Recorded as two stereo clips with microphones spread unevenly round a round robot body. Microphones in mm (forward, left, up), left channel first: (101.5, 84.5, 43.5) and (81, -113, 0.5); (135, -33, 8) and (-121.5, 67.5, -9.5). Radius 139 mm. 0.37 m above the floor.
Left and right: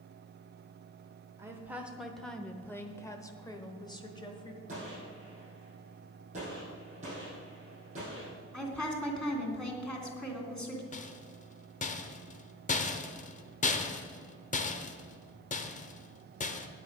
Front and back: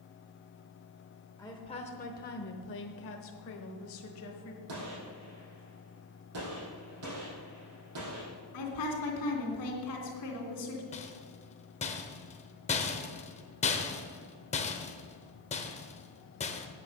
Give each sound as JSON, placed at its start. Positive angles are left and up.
{"t": 1.4, "sound": "a woman speaking", "azimuth_deg": -95, "distance_m": 0.9}
{"t": 4.7, "sound": "a gunshot", "azimuth_deg": -160, "distance_m": 4.5}
{"t": 8.5, "sound": "a woman speaking", "azimuth_deg": -5, "distance_m": 3.0}
{"t": 10.9, "sound": "a rattle", "azimuth_deg": 35, "distance_m": 1.0}